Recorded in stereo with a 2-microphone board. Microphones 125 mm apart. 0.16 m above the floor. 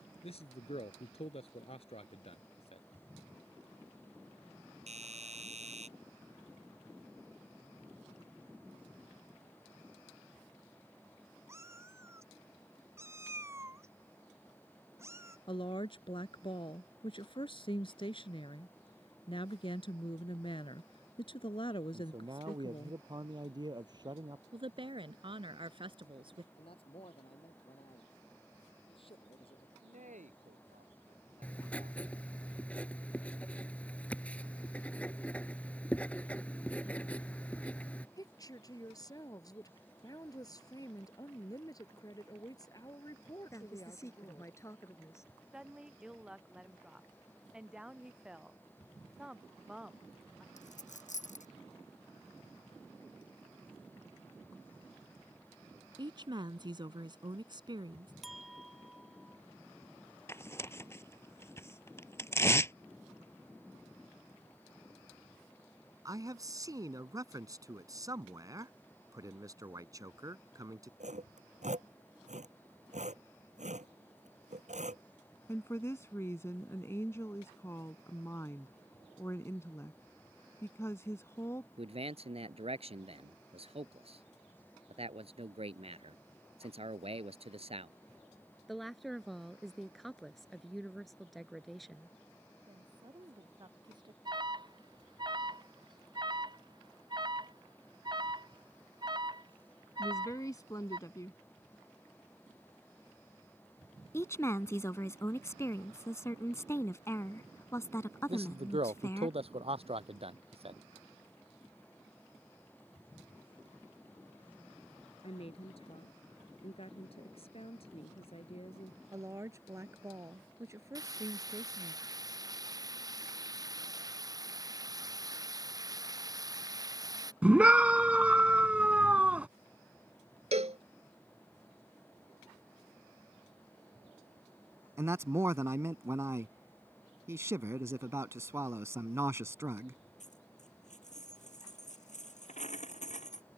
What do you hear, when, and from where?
0.2 s a man speaking: 55° left (ahead or behind)
4.9 s a doorbell: 65° right (ahead or behind)
11.5 s a cat meowing: 20° right (ahead or behind)
15.5 s a woman speaking: 45° left (ahead or behind)
21.9 s a man speaking: 35° right (ahead or behind)
24.5 s a woman speaking: 45° right (ahead or behind)
26.6 s a man speaking: 50° left (ahead or behind)
29.8 s a man speaking: 80° right
31.4 s writing: 10° left (ahead or behind)
38.2 s a woman speaking: 30° left (ahead or behind)
43.5 s a woman speaking: 25° left (ahead or behind)
45.5 s a woman speaking: 5° right (ahead or behind)
50.6 s a dropped coin: 80° left
56.0 s a woman speaking: 40° right (ahead or behind)
58.2 s a clink: centre (ahead or behind)
60.3 s tearing paper: 20° left (ahead or behind)
66.0 s a man speaking: 30° right (ahead or behind)
71.0 s sawing: 75° right (ahead or behind)
75.5 s a woman speaking: 20° left (ahead or behind)
81.8 s a man speaking: 55° right (ahead or behind)
88.7 s a woman speaking: centre (ahead or behind)
92.7 s a woman speaking: 35° right (ahead or behind)
94.2 s an alarm: 35° right (ahead or behind)
100.0 s a woman speaking: 30° left (ahead or behind)
104.1 s a woman speaking: 25° left (ahead or behind)
108.3 s a man speaking: 55° right (ahead or behind)
115.2 s a woman speaking: 55° left (ahead or behind)
119.1 s a woman speaking: 25° right (ahead or behind)
121.0 s frying: 30° right (ahead or behind)
127.4 s a scream: 10° right (ahead or behind)
130.5 s a cowbell: 60° right (ahead or behind)
135.0 s a man speaking: 20° right (ahead or behind)
140.2 s a dropped coin: 75° left (ahead or behind)